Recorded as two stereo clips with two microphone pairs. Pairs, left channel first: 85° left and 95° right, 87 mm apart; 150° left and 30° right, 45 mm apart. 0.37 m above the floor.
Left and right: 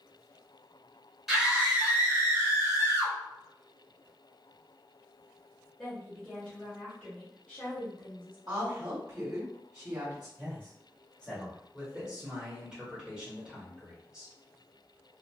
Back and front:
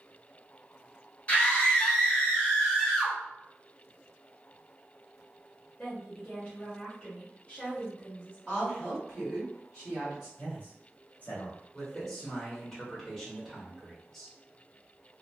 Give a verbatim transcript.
Then he began to run after me, shouting things as well. I'll help you, she added. Yes, said I. With this, my interpretation of the time agrees.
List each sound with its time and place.
1.3 s a scream: 175° right, 1.1 m; by 3.2 s 135° right, 1.7 m
5.8 s a woman speaking: 155° left, 1.0 m
8.5 s a woman speaking: 130° right, 1.8 m
10.4 s a man speaking: 165° left, 1.3 m
11.7 s a man speaking: 145° right, 1.1 m